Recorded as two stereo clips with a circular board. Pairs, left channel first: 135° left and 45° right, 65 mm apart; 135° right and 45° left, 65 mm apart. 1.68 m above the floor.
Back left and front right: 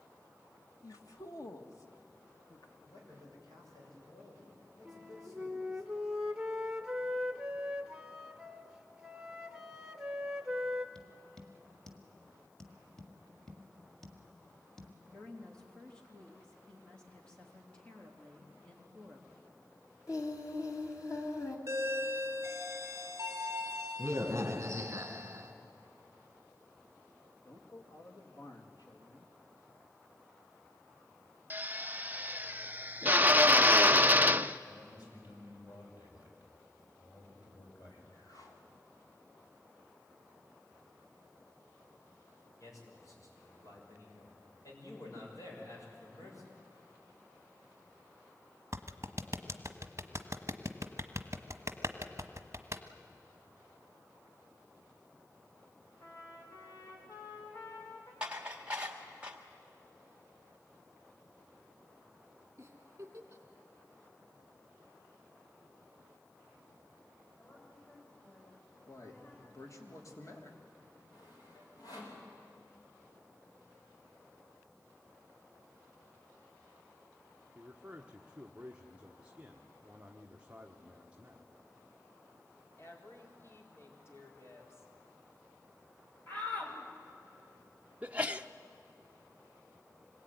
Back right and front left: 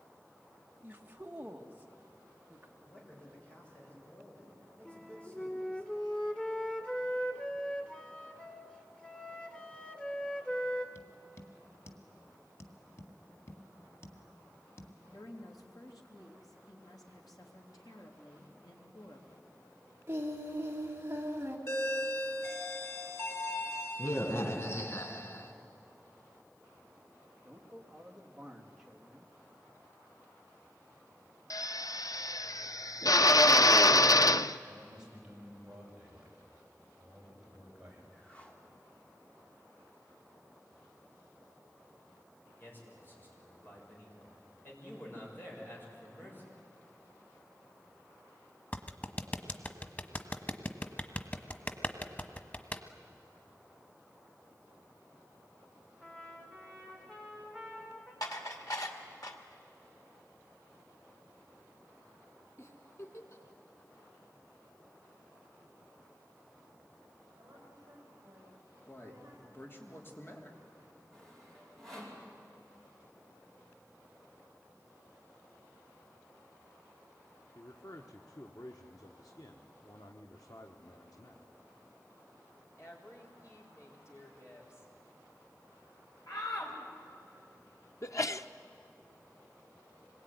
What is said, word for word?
You fools! Look, right under the calf's head and gold. That's a good suit. During those first weeks, he must have suffered terribly and horribly. We'll have it set up. Don't go out of the barn, children. Yes, little sister, replied Benito, and you were not there to ask for mercy. Why, Bertram, what's the matter? He referred to two abrasions of the skin, one on either side of the man's neck. Every evening, dear Gibbs. Ow!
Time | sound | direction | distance
0.8 | a woman speaking | 105° left | 1.8 m
2.8 | a man speaking | 155° left | 7 m
4.8 | a flute | 100° right | 1.3 m
10.9 | tapping | 150° right | 1.9 m
15.1 | a woman speaking | 150° right | 3.5 m
20.1 | singing | 100° left | 2.5 m
21.7 | a doorbell | 95° right | 2 m
27.4 | a man speaking | 130° left | 3 m
31.5 | a drill | 110° right | 0.6 m
34.7 | a man speaking | 125° left | 6.5 m
38.1 | a whoosh | 150° left | 3 m
42.6 | a man speaking | 165° left | 6.5 m
48.7 | a clap | 80° right | 1.3 m
56.0 | a trumpet | 145° left | 5.5 m
58.2 | dishes clattering | 115° right | 2 m
62.6 | a giggle | 95° right | 2.5 m
67.4 | a woman speaking | 90° left | 6.5 m
68.9 | a man speaking | 170° left | 3.5 m
71.1 | sawing | 140° left | 5.5 m
77.5 | a man speaking | 115° right | 1.3 m
82.8 | a woman speaking | straight behind | 4 m
86.3 | a shout | 165° right | 5.5 m
88.0 | a sneeze | 110° right | 1.0 m